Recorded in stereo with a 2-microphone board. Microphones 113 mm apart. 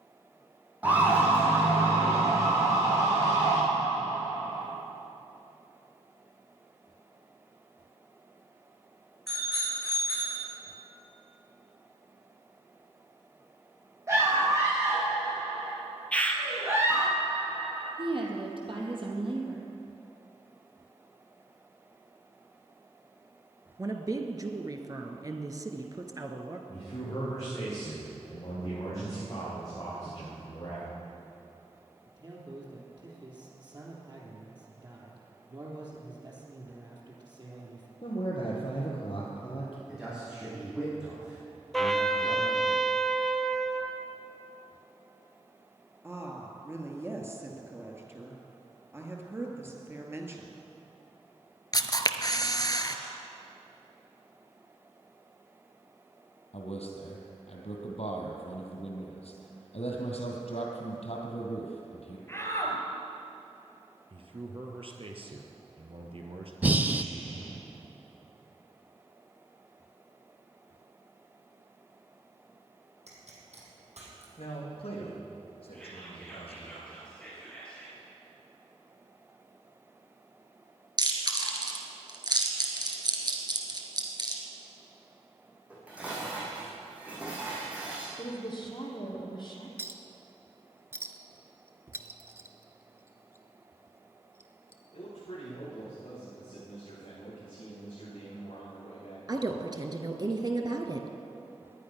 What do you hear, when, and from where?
0.8 s a siren: 15° right (ahead or behind), 6 m; by 3.6 s 35° right (ahead or behind), 7.5 m
9.3 s a bicycle bell: 5° left (ahead or behind), 6 m
14.1 s a scream: 25° right (ahead or behind), 5.5 m
16.1 s a bird: 10° left (ahead or behind), 1.9 m
18.0 s a woman speaking: 50° right (ahead or behind), 3 m
23.8 s a woman speaking: 30° right (ahead or behind), 1.3 m
26.7 s a man speaking: 30° left (ahead or behind), 5.5 m
32.1 s a man speaking: 40° right (ahead or behind), 3.5 m
38.0 s a man speaking: 45° left (ahead or behind), 2.5 m
39.9 s a man speaking: 5° right (ahead or behind), 6 m
41.7 s a trumpet: 5° left (ahead or behind), 0.8 m
46.0 s a woman speaking: 20° right (ahead or behind), 2 m
51.7 s a camera shutter: 35° left (ahead or behind), 0.7 m
56.5 s a man speaking: 65° left (ahead or behind), 2.5 m
62.3 s a shout: 20° left (ahead or behind), 2 m
64.1 s a man speaking: 55° right (ahead or behind), 2 m
66.6 s breathing: 15° right (ahead or behind), 0.7 m
73.1 s a pop: 70° right (ahead or behind), 3.5 m
74.4 s a man speaking: 55° left (ahead or behind), 4.5 m
75.7 s whispering: 10° left (ahead or behind), 2.5 m
81.0 s chewing: 40° right (ahead or behind), 1.8 m
85.7 s dishes clattering: 10° right (ahead or behind), 4 m
88.2 s a woman speaking: 40° left (ahead or behind), 3 m
89.8 s a clink: 20° right (ahead or behind), 0.9 m
94.9 s a man speaking: 45° left (ahead or behind), 7 m
99.3 s a woman speaking: 35° right (ahead or behind), 1.4 m